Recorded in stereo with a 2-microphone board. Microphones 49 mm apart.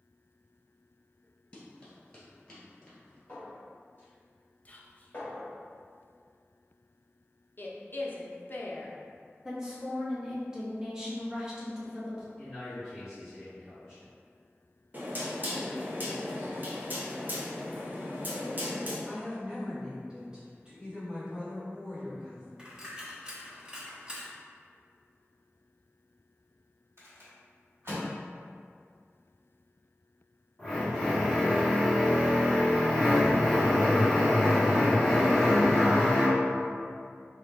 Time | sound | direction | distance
1.5 | running footsteps | 20° left (ahead or behind) | 1.4 m
3.3 | a clink | 30° left (ahead or behind) | 1.5 m
4.7 | whispering | 30° left (ahead or behind) | 0.6 m
7.6 | a woman speaking | 45° left (ahead or behind) | 0.6 m
9.4 | a woman speaking | 15° right (ahead or behind) | 1.0 m
12.4 | a man speaking | 5° right (ahead or behind) | 1.8 m
14.9 | knocking | 40° right (ahead or behind) | 0.8 m
19.1 | a woman speaking | 20° right (ahead or behind) | 1.8 m
22.6 | a dropped coin | 20° right (ahead or behind) | 0.7 m
27.0 | a rattle | 65° right (ahead or behind) | 2.0 m
30.6 | a drill | 10° left (ahead or behind) | 1.8 m